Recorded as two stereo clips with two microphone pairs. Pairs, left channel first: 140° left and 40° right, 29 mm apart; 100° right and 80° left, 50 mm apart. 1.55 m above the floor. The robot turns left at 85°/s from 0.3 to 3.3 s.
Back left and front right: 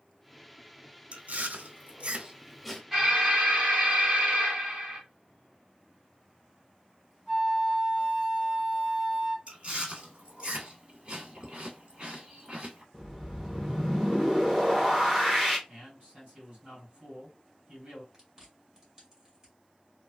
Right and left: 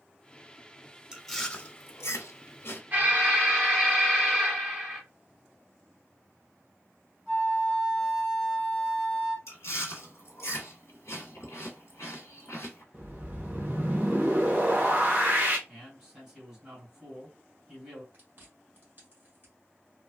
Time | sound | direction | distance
1.1 | chewing | straight ahead | 0.6 m
2.9 | an alarm | 35° left | 1.2 m
7.3 | a flute | 15° left | 2 m
9.5 | chewing | 85° right | 1.4 m
12.9 | a whoosh | 30° left | 1.0 m
15.7 | a man speaking | straight ahead | 2.5 m
18.1 | chewing | 25° left | 1.7 m